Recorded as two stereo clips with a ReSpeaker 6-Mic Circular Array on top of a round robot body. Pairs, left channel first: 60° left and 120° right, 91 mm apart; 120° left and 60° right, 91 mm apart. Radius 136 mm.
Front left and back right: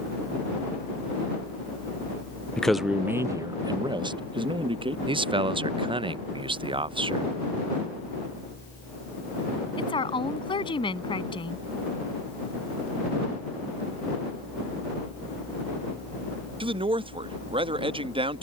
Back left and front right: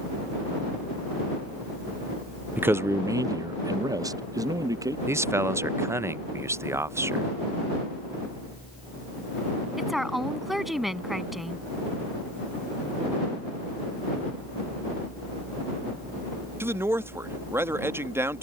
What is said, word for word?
Because we remain here and rest is no indication. These fellows are cunning, mused the officer. It's our own clergyman, cried Jane. To the northward, rather edging down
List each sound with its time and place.
2.6 s a man speaking: 10° right; by 5.0 s 110° right
5.1 s a man speaking: 120° right
9.8 s a woman speaking: 30° left
16.6 s a man speaking: 120° right